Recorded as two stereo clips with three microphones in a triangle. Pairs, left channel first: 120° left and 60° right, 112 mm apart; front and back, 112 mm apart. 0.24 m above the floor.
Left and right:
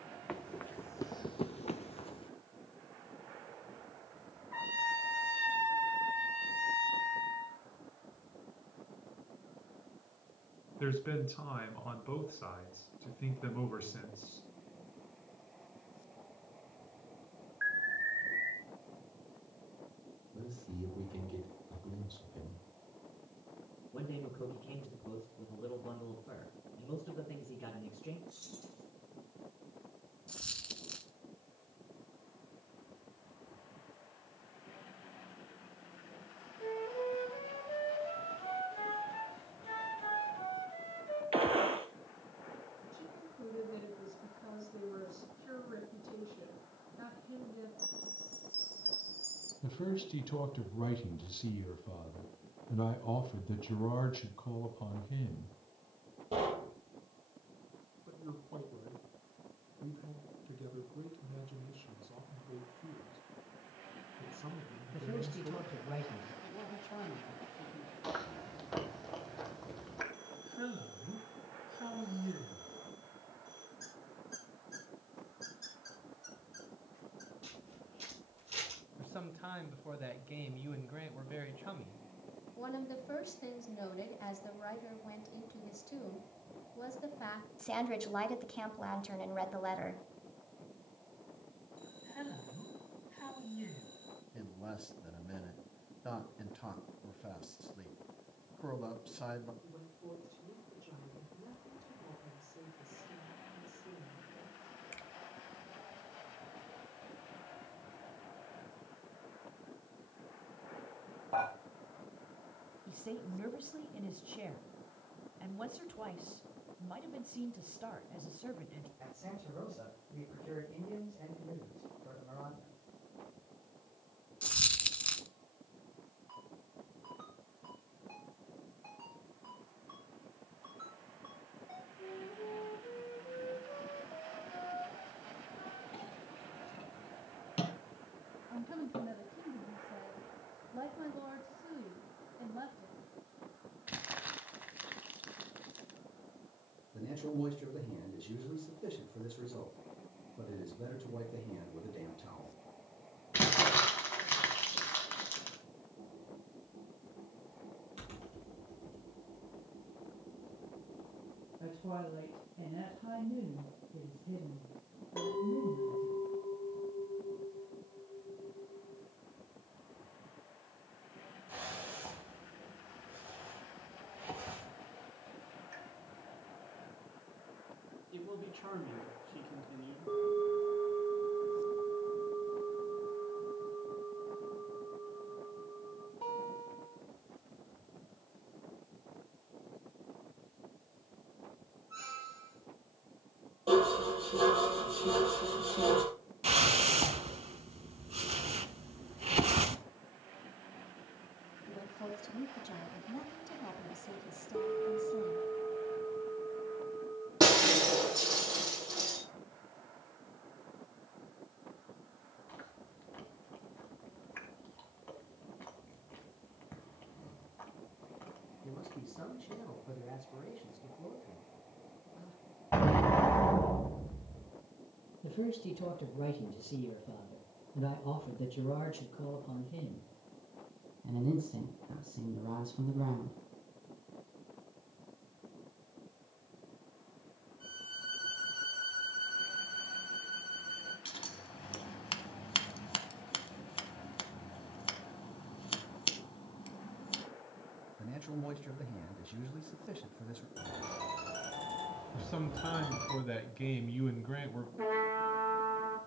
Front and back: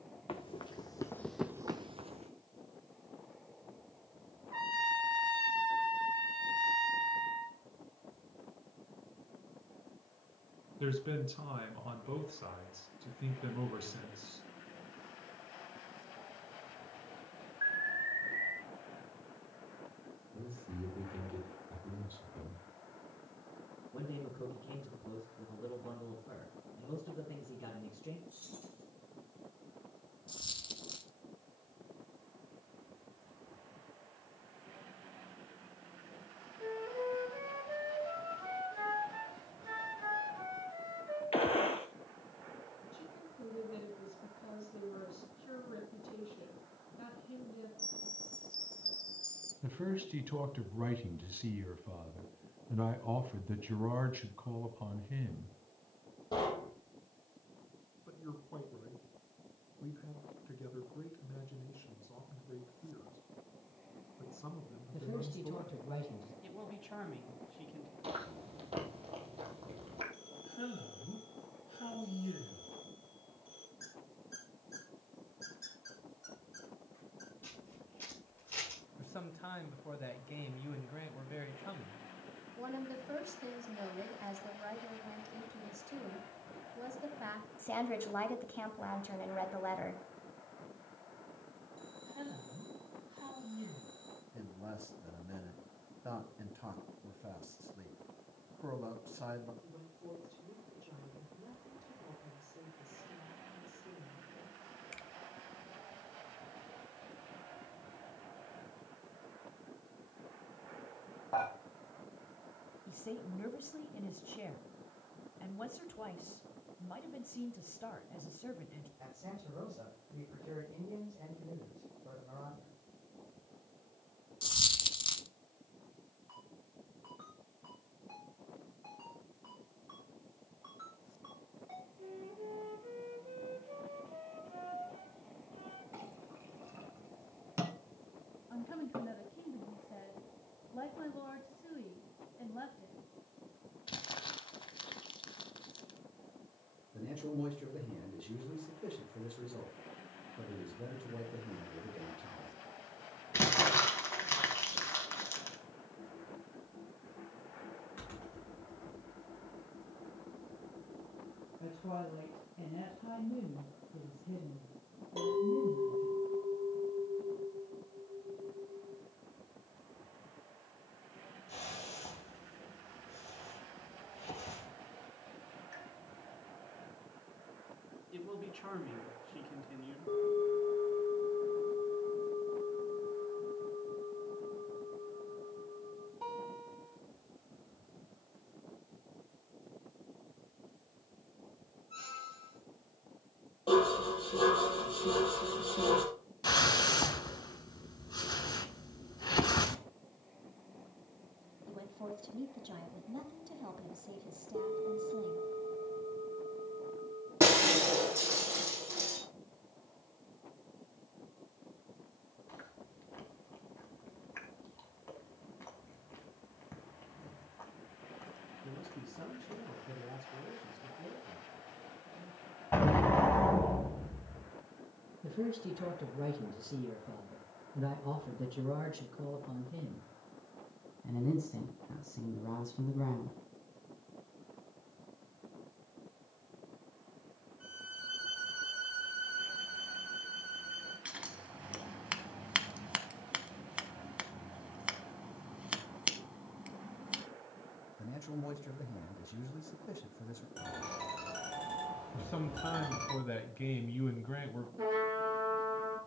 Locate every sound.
0.3 s running footsteps: 35° left, 1.3 m; by 2.3 s 160° left, 1.0 m
4.5 s a trumpet: 125° right, 3 m
10.8 s a man speaking: 170° right, 2 m
17.6 s an alarm: 135° right, 5.5 m
20.3 s a man speaking: 110° right, 6 m
23.9 s a man speaking: 55° left, 2.5 m
28.3 s keys jangling: 105° right, 7 m
30.3 s a dropped coin: 40° left, 0.8 m
36.6 s a flute: 130° left, 2.5 m
41.3 s a gunshot: 30° right, 1.8 m
42.9 s a woman speaking: 5° right, 2.5 m
47.8 s a chime: 80° right, 0.7 m
49.6 s a man speaking: 110° left, 1.4 m
56.3 s knocking: 50° right, 4.5 m
58.1 s a man speaking: 60° right, 2.0 m
64.9 s a man speaking: 30° left, 2.5 m
66.4 s a man speaking: 95° left, 1.6 m
68.0 s chewing: 150° right, 1.9 m
70.1 s a man speaking: 15° right, 3 m
73.8 s a squeak: 60° left, 3.5 m
77.4 s a camera shutter: 70° right, 6 m
79.0 s a man speaking: 20° right, 1.0 m
82.6 s a woman speaking: 145° left, 1.8 m
87.6 s a woman speaking: 45° left, 1.2 m
91.8 s a man speaking: 170° right, 1.9 m
94.3 s a man speaking: 140° right, 1.5 m
99.6 s a woman speaking: 120° right, 6.5 m
104.9 s a finger snap: 70° left, 0.9 m
111.3 s dishes clattering: 55° right, 5 m
112.9 s a woman speaking: 15° right, 1.2 m
119.0 s a man speaking: 120° right, 7 m
124.4 s a dropped coin: 40° left, 0.5 m
126.3 s a ringtone: 115° right, 7.5 m
132.0 s a flute: 160° left, 1.0 m
135.9 s a clink: 115° left, 1.7 m
138.5 s a woman speaking: 45° right, 1.0 m
143.9 s crumpling: 5° left, 0.6 m
146.9 s a man speaking: 100° right, 6.5 m
153.3 s crumpling: 55° left, 2.0 m
156.0 s typing on a keyboard: 70° right, 8 m
161.6 s a woman speaking: 20° right, 3.5 m
165.2 s a clink: 170° right, 2.5 m
171.5 s a whoosh: 15° left, 2.5 m
175.7 s a pop: 120° right, 3 m
178.1 s a man speaking: 80° right, 3.5 m
180.1 s a bell: 15° left, 4.5 m
186.2 s a guitar: 95° left, 4.5 m
191.9 s a squeak: straight ahead, 5 m
193.7 s dishes clattering: 35° right, 5 m
196.4 s a whoosh: 50° right, 0.6 m
201.7 s a woman speaking: 160° left, 1.4 m
204.5 s a bell: 155° right, 2.5 m
207.4 s breaking glass: 115° right, 4 m
212.5 s chewing: 55° left, 2 m
218.6 s a man speaking: 140° right, 2 m
222.7 s an explosion: 60° left, 1.9 m
225.2 s a man speaking: 110° left, 2.5 m
231.0 s a man speaking: 50° right, 1.6 m
237.6 s a violin: 100° right, 3 m
241.1 s scissors: 100° left, 0.9 m
248.0 s a man speaking: 5° left, 1.0 m
250.6 s a ringtone: 100° right, 6 m
252.1 s a man speaking: 45° left, 1.0 m
254.8 s a trumpet: 125° right, 2.5 m